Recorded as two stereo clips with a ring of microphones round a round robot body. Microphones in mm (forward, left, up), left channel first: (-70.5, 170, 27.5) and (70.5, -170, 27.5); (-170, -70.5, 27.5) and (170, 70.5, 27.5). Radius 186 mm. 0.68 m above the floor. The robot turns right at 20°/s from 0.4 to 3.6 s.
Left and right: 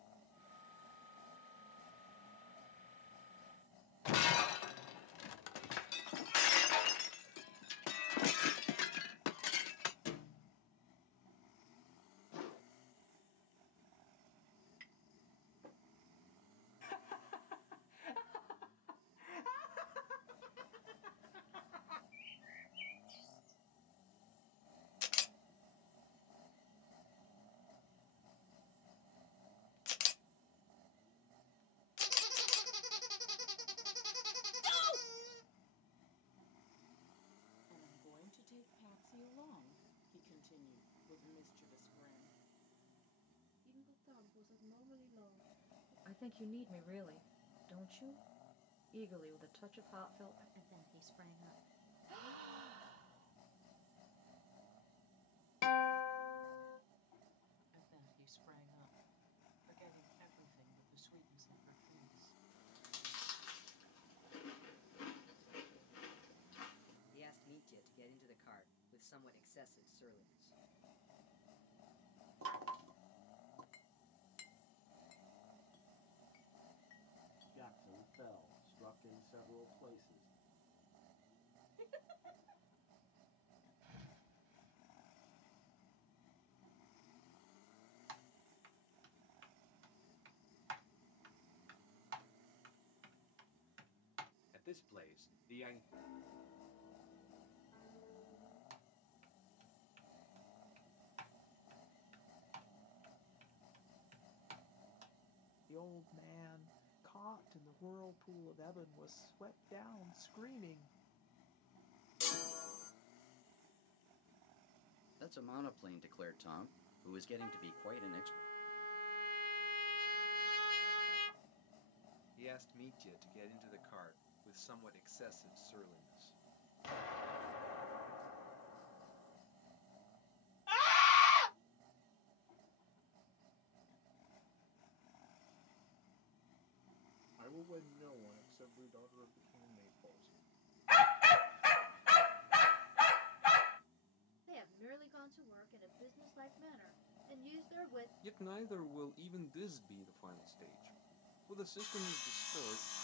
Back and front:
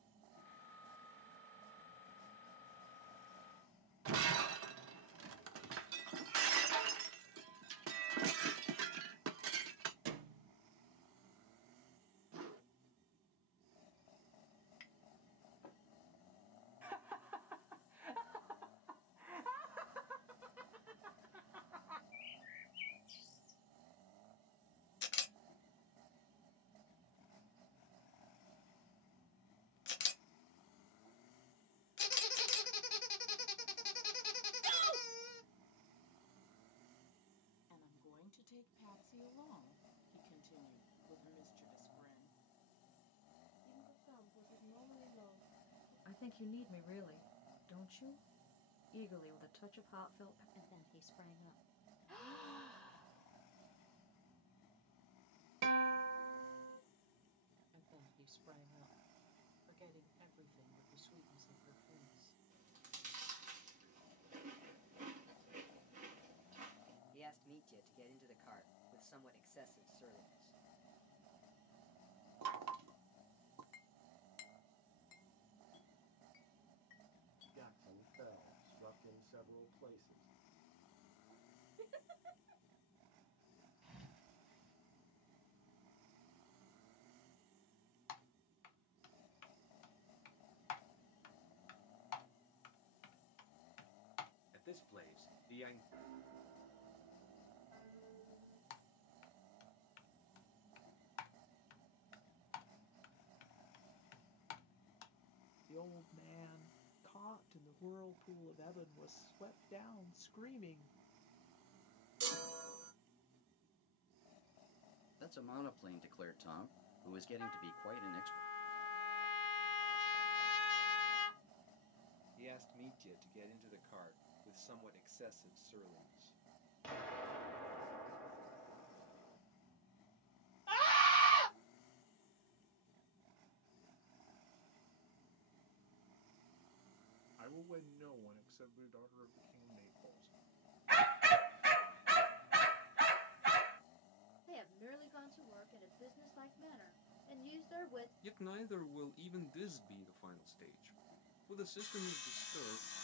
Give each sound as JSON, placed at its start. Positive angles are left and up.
{"t": 4.0, "sound": "breaking glass", "azimuth_deg": 80, "distance_m": 0.5}
{"t": 10.1, "sound": "a thud", "azimuth_deg": 60, "distance_m": 0.5}
{"t": 12.3, "sound": "a whoosh", "azimuth_deg": 80, "distance_m": 0.7}
{"t": 14.8, "sound": "tapping", "azimuth_deg": -135, "distance_m": 1.3}
{"t": 16.8, "sound": "laughter", "azimuth_deg": 100, "distance_m": 0.5}
{"t": 22.1, "sound": "a bird", "azimuth_deg": 180, "distance_m": 0.5}
{"t": 25.0, "sound": "a camera shutter", "azimuth_deg": 145, "distance_m": 0.7}
{"t": 32.0, "sound": "a squeak", "azimuth_deg": -145, "distance_m": 1.8}
{"t": 34.6, "sound": "a shout", "azimuth_deg": 60, "distance_m": 0.5}
{"t": 37.7, "sound": "a woman speaking", "azimuth_deg": 180, "distance_m": 0.9}
{"t": 43.6, "sound": "a woman speaking", "azimuth_deg": -135, "distance_m": 1.0}
{"t": 46.0, "sound": "a woman speaking", "azimuth_deg": -155, "distance_m": 0.8}
{"t": 50.5, "sound": "a woman speaking", "azimuth_deg": -100, "distance_m": 0.5}
{"t": 52.1, "sound": "a gasp", "azimuth_deg": -70, "distance_m": 0.8}
{"t": 55.6, "sound": "a guitar", "azimuth_deg": 75, "distance_m": 1.0}
{"t": 57.7, "sound": "a woman speaking", "azimuth_deg": -50, "distance_m": 0.9}
{"t": 62.5, "sound": "chewing", "azimuth_deg": 85, "distance_m": 1.2}
{"t": 67.1, "sound": "a man speaking", "azimuth_deg": 115, "distance_m": 1.0}
{"t": 72.4, "sound": "knocking", "azimuth_deg": -20, "distance_m": 0.7}
{"t": 73.7, "sound": "a clink", "azimuth_deg": 165, "distance_m": 0.7}
{"t": 77.5, "sound": "a man speaking", "azimuth_deg": 65, "distance_m": 1.5}
{"t": 81.8, "sound": "a giggle", "azimuth_deg": -40, "distance_m": 0.7}
{"t": 83.8, "sound": "a thud", "azimuth_deg": -65, "distance_m": 1.1}
{"t": 88.1, "sound": "typing on a keyboard", "azimuth_deg": -125, "distance_m": 0.9}
{"t": 94.5, "sound": "a man speaking", "azimuth_deg": 170, "distance_m": 1.2}
{"t": 95.9, "sound": "a piano", "azimuth_deg": 35, "distance_m": 0.9}
{"t": 98.7, "sound": "typing on a keyboard", "azimuth_deg": -140, "distance_m": 0.6}
{"t": 105.7, "sound": "a woman speaking", "azimuth_deg": 170, "distance_m": 0.6}
{"t": 112.2, "sound": "a chime", "azimuth_deg": 75, "distance_m": 1.2}
{"t": 115.2, "sound": "a man speaking", "azimuth_deg": 160, "distance_m": 0.7}
{"t": 117.4, "sound": "a trumpet", "azimuth_deg": -175, "distance_m": 1.6}
{"t": 122.4, "sound": "a man speaking", "azimuth_deg": 85, "distance_m": 0.7}
{"t": 126.8, "sound": "an explosion", "azimuth_deg": 115, "distance_m": 1.7}
{"t": 130.7, "sound": "a scream", "azimuth_deg": 130, "distance_m": 1.6}
{"t": 137.4, "sound": "a man speaking", "azimuth_deg": 0, "distance_m": 0.6}
{"t": 140.9, "sound": "a dog barking", "azimuth_deg": 85, "distance_m": 1.3}
{"t": 144.5, "sound": "a woman speaking", "azimuth_deg": -115, "distance_m": 1.5}
{"t": 148.2, "sound": "a man speaking", "azimuth_deg": -175, "distance_m": 0.6}
{"t": 151.8, "sound": "sawing", "azimuth_deg": 150, "distance_m": 0.7}